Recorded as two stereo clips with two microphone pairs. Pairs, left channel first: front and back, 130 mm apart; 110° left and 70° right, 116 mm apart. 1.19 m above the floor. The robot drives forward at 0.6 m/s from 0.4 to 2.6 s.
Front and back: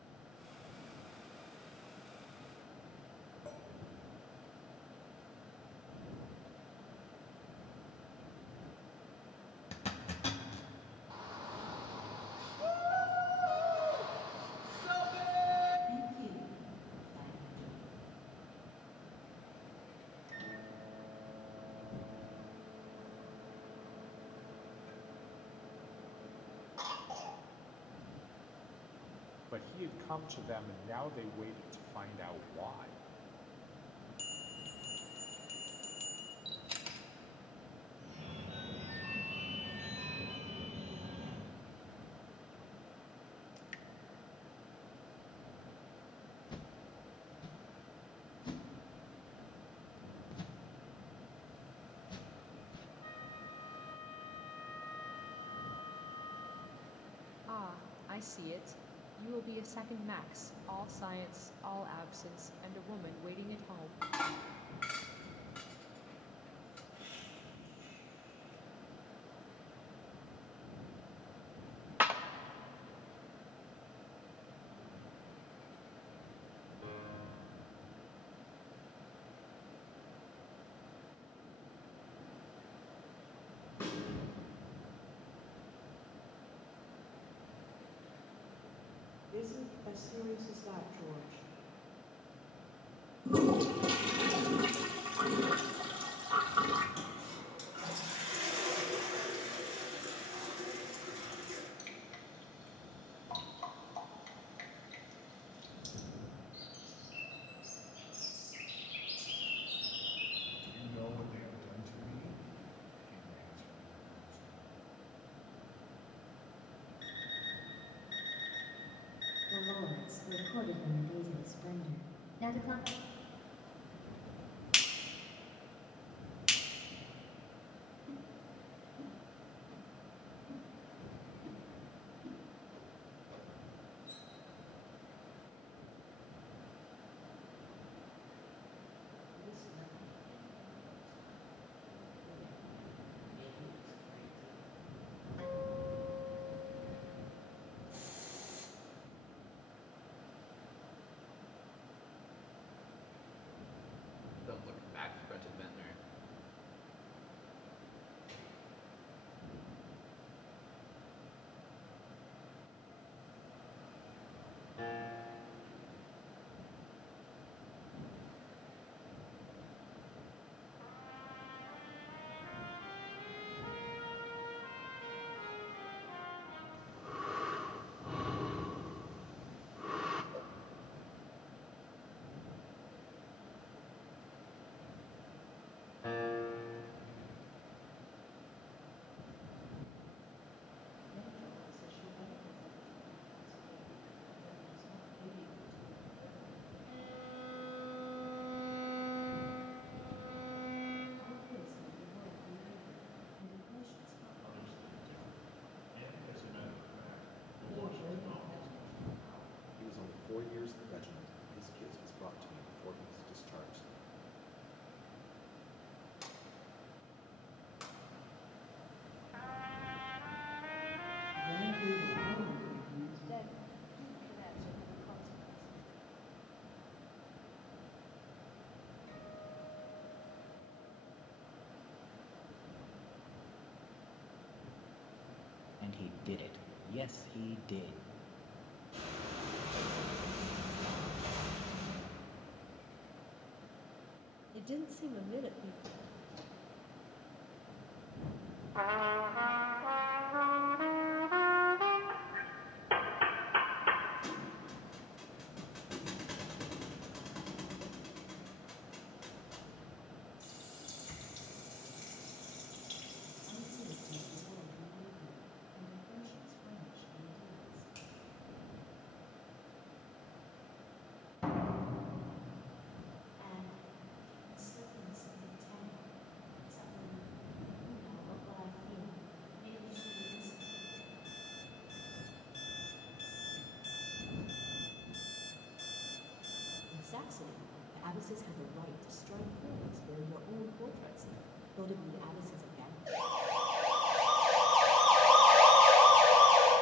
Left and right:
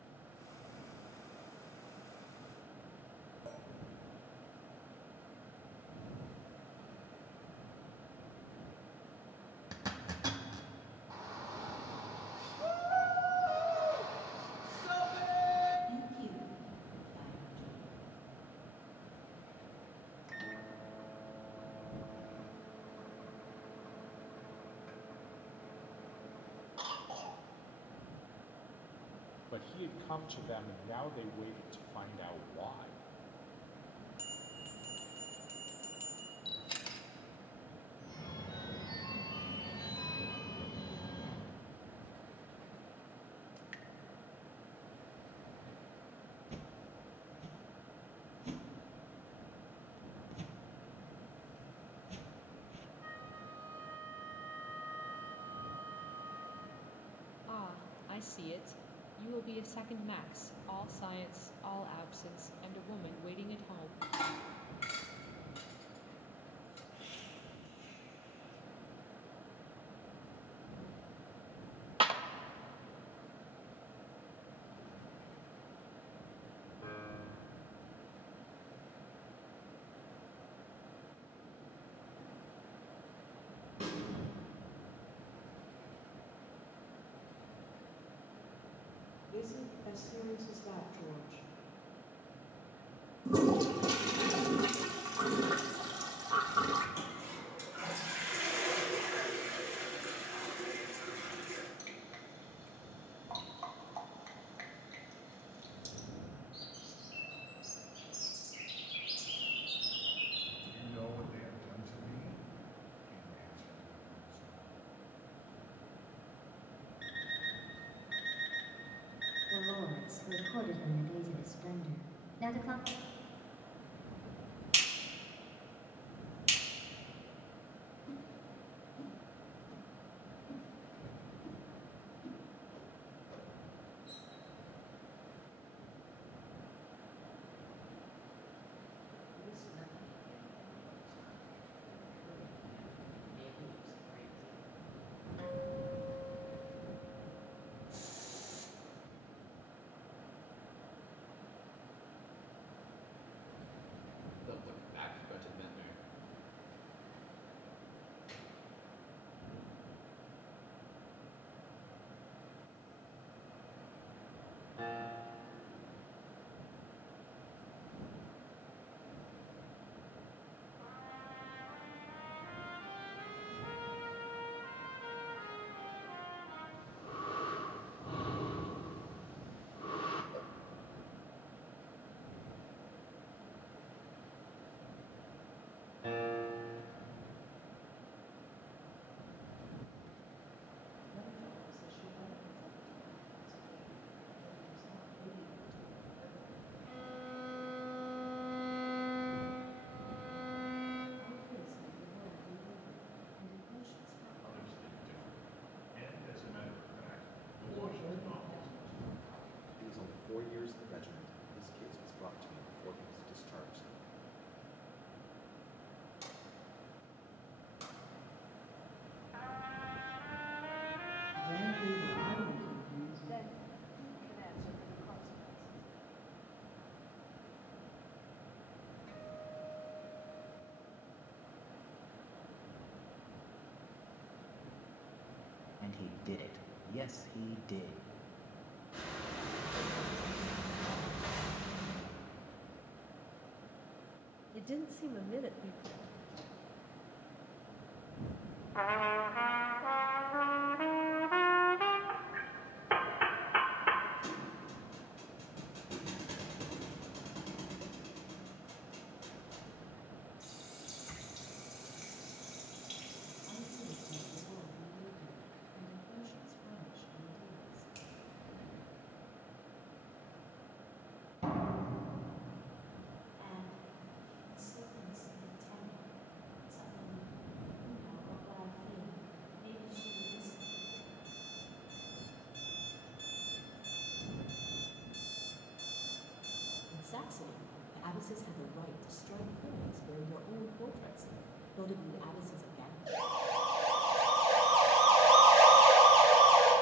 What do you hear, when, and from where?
3.5 s a clink: 65° right, 3 m
9.7 s a zipper: 20° right, 0.9 m
11.1 s a shout: 125° right, 1.5 m
15.9 s a woman speaking: 110° right, 6.5 m
20.3 s a microwave: 155° right, 0.6 m
26.8 s a cough: 110° right, 0.9 m
29.5 s a man speaking: 115° left, 0.6 m
34.2 s a bell: 5° right, 0.8 m
36.5 s a camera shutter: 145° left, 0.9 m
38.0 s a phone ringing: 160° left, 0.6 m
43.6 s dripping: 5° left, 0.6 m
46.5 s a whoosh: 50° right, 0.7 m
53.0 s a flute: 10° right, 1.0 m
57.5 s a woman speaking: 120° left, 0.6 m
64.0 s dishes clattering: 80° left, 1.3 m
66.9 s laughter: 125° left, 1.2 m
72.0 s a clap: 100° right, 0.6 m
76.8 s a piano: 165° left, 2.5 m
83.8 s a snare drum: 70° right, 6 m
89.3 s a woman speaking: 140° left, 1.6 m
93.2 s a toilet flushing: 125° right, 1.0 m
97.0 s a toilet flushing: 135° right, 2 m
101.8 s dripping: 5° right, 1.5 m
106.5 s a bird: 105° right, 4.5 m
110.6 s a man speaking: straight ahead, 2.5 m
117.0 s an alarm clock: 10° left, 2 m
119.5 s a woman speaking: 15° left, 2 m
122.9 s a clap: 90° right, 1.3 m
128.1 s a whoosh: 165° left, 1.6 m
134.1 s cutlery clinking: 25° right, 1.9 m
139.3 s a man speaking: 145° right, 2.5 m
145.4 s a guitar: 115° right, 1.6 m
147.9 s a hiss: 105° right, 1.9 m
154.5 s a man speaking: 75° right, 1.7 m
158.3 s a gunshot: 165° right, 6.5 m
164.8 s a piano: 20° right, 1.7 m
170.8 s a trumpet: 35° right, 3 m
176.7 s breathing: 95° left, 0.8 m
180.3 s a cowbell: 120° left, 0.5 m
186.0 s a piano: 60° right, 2.5 m
191.1 s a woman speaking: 20° right, 5.5 m
196.8 s a violin: 170° right, 3.5 m
201.2 s a woman speaking: 55° right, 5 m
204.4 s a man speaking: 150° right, 4.5 m
207.7 s a woman speaking: 110° right, 3.5 m
209.8 s a man speaking: 35° left, 1.4 m
216.2 s a drawer: 90° right, 3 m
219.3 s a trumpet: 115° right, 1.1 m
221.3 s a woman speaking: 130° right, 6.5 m
223.3 s a woman speaking: 40° left, 2 m
229.1 s a guitar: 25° left, 3 m
235.8 s a man speaking: 45° left, 0.7 m
238.9 s breathing: 145° right, 6 m
244.5 s a woman speaking: 140° right, 0.7 m
245.8 s a squeak: 120° right, 2 m
248.8 s a trumpet: 160° left, 0.7 m
252.1 s hammering: 140° right, 1.5 m
254.2 s a thud: 90° right, 2.0 m
260.4 s a running tap: 15° left, 4 m
263.4 s a woman speaking: 55° left, 2 m
267.9 s a finger snap: 45° right, 4.5 m
271.4 s a door slam: 80° right, 3.5 m
273.4 s a woman speaking: 35° right, 2.5 m
279.9 s an alarm clock: 30° right, 1.8 m
286.9 s a woman speaking: 150° left, 1.6 m
293.1 s a siren: 115° right, 3 m; by 296.7 s 70° right, 6 m